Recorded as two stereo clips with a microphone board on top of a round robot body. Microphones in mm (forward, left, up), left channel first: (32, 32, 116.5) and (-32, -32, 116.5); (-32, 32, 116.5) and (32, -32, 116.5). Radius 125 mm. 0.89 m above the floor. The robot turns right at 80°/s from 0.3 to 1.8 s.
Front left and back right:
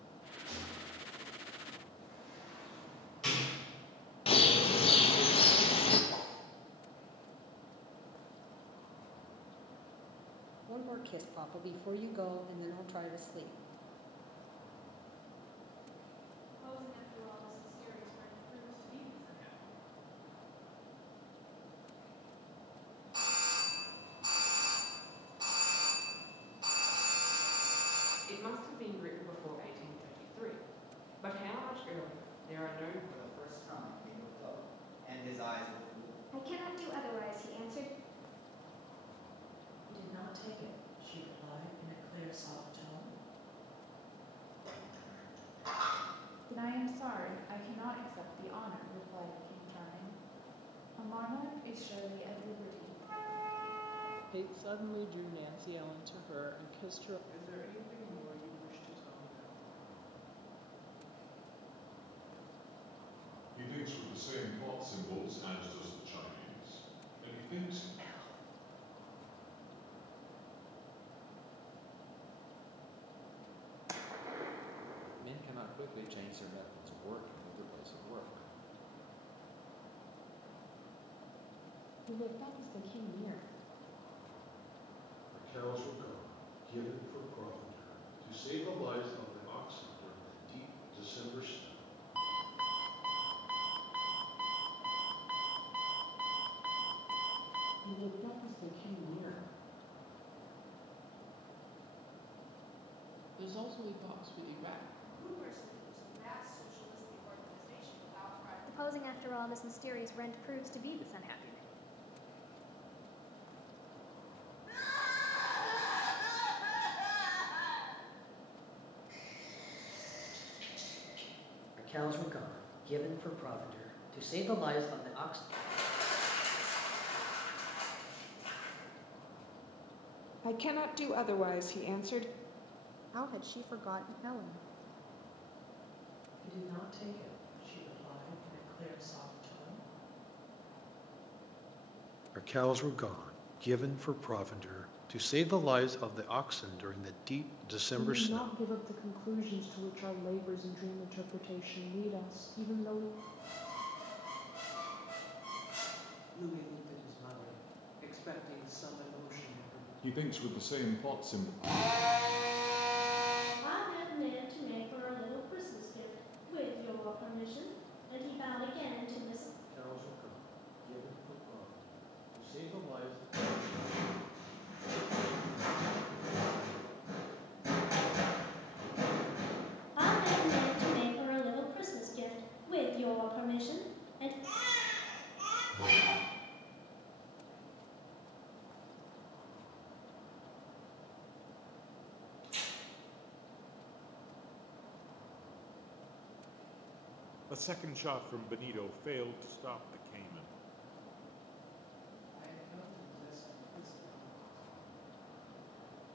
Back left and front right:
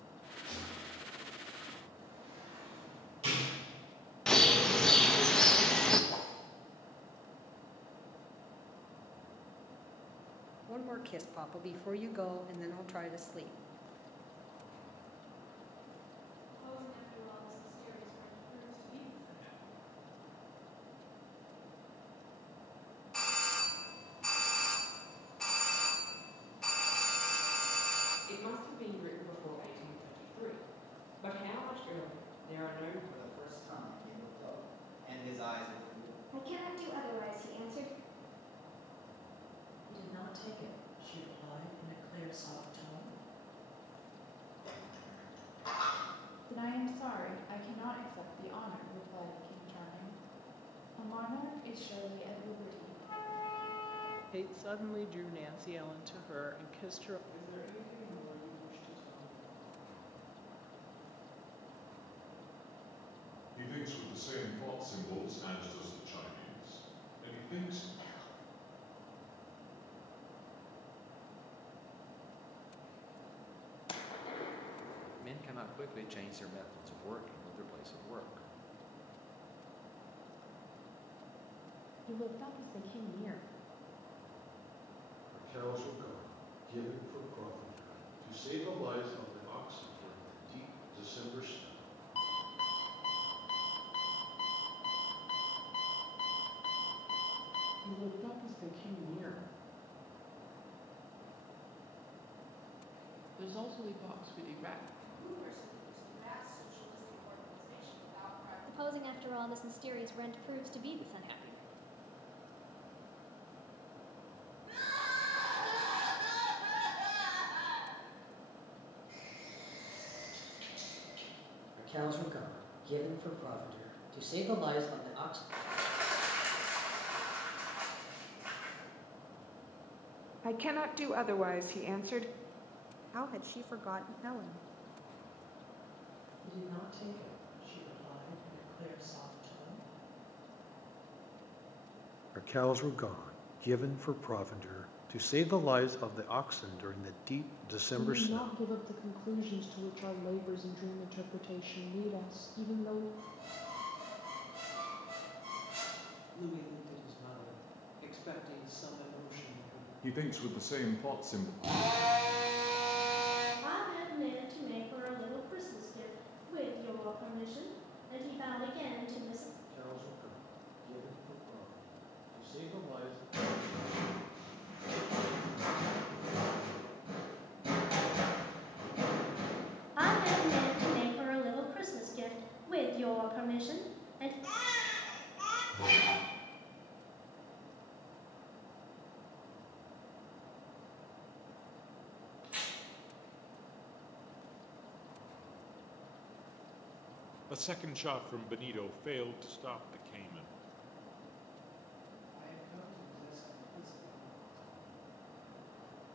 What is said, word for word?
One more kiss, Papa, before you go, and then I'll try to sleep. It must have been written before eighteen fifty-three, but how much earlier? There are no... For the first time, he looked up, and his eyes were full. I cannot do otherwise, he answered. He did not take it, she replied in a clear, soft tone. Then I am sorry, I cannot accept the honor, replied King Charming. A monarch is surely at liberty. Kate suddenly drew Nancy Ellen to her and kissed her. Is there anything more you wish to tell me? He thinks with the same plot symbols as does the Chinese. And he thinks... Men cannot quickly change their methods of working with their place of work. 你会当时听你儿。 The cows were gone, given for profiteering, to save the lives of the oxen during the deep December snow. You will practice the king near. Results of the talks will be wrapped. Who perseveres to mass socialistic organization without private? Supposing, after all, this mysterious rent proves to be this unhappy. Cows were gone, given for profiteer, to save the lives of the oxen. I cannot do otherwise, he answered. How had she forgotten Ellen? He did not take it, she replied in a clear, soft tone. Our cows were gone, given for provender, to save the lives of the oxen during the deep December snow. We do not give up the conclusions to which our labors in dream interpretation lead us, even though... Louis looked at his mother, expecting some emotion in her. He thinks with the same plot symbol. I have meant to make her a little Christmas gift, with your permission. And he bowed again to Missus Cows were gone, given for profit, to save the lives of the I have meant to make her a little Christmas gift, with your permission. And a second shot from Benito failed to stop the Cayman.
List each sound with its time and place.
0.5 s a rattle: 145° right, 4 m; by 3.8 s 40° right, 4 m
4.3 s a bird: 50° left, 0.9 m
6.1 s a whoosh: 80° left, 0.7 m
10.7 s a woman speaking: 125° right, 1.0 m
16.5 s a woman speaking: 140° left, 2 m
23.1 s a doorbell: 140° right, 1.6 m
28.3 s a woman speaking: 135° left, 3 m
33.1 s a man speaking: 65° right, 4.5 m
36.3 s a woman speaking: 50° right, 1.5 m
39.9 s a woman speaking: straight behind, 5 m
44.6 s a dropped coin: 175° left, 3.5 m
46.5 s a woman speaking: 170° left, 2.5 m
53.0 s a flute: 170° left, 0.6 m
54.3 s a woman speaking: 125° right, 0.8 m
57.3 s a woman speaking: 135° left, 2 m
63.5 s a man speaking: 170° right, 4 m
68.0 s whispering: 155° left, 0.8 m
73.9 s a gunshot: 165° left, 0.9 m
75.2 s a man speaking: 140° right, 1.0 m
82.1 s a woman speaking: 65° left, 1.2 m
85.3 s a man speaking: 5° right, 3.5 m
92.2 s an alarm clock: 150° left, 0.6 m
97.8 s a woman speaking: 40° left, 1.8 m
103.4 s a woman speaking: 120° right, 1.6 m
105.0 s a woman speaking: 50° right, 4 m
108.7 s a woman speaking: 20° right, 0.9 m
114.7 s crying: 20° right, 1.2 m
119.1 s a running tap: 55° right, 5 m
121.8 s a man speaking: 30° right, 1.6 m
125.5 s crushing: 25° left, 2 m
130.4 s a woman speaking: 25° left, 0.8 m
133.1 s a woman speaking: 105° right, 0.7 m
136.4 s a woman speaking: 40° right, 5 m
142.3 s a man speaking: 135° left, 0.5 m
147.9 s a woman speaking: 105° left, 0.8 m
153.1 s a squeak: 25° right, 4 m
156.3 s a woman speaking: 105° left, 2 m
160.0 s a man speaking: 75° left, 0.7 m
161.6 s a drill: 60° right, 2 m
163.6 s a woman speaking: 5° left, 1.9 m
169.6 s a man speaking: 70° right, 1.5 m
173.3 s a rattle: 75° right, 4 m
180.0 s a woman speaking: 30° left, 2.5 m
184.4 s a baby crying: 140° right, 2.5 m
185.7 s a guitar: straight behind, 3 m
192.4 s tearing paper: 120° right, 2.5 m
197.5 s a man speaking: 115° right, 0.7 m
202.3 s a man speaking: 60° right, 4.5 m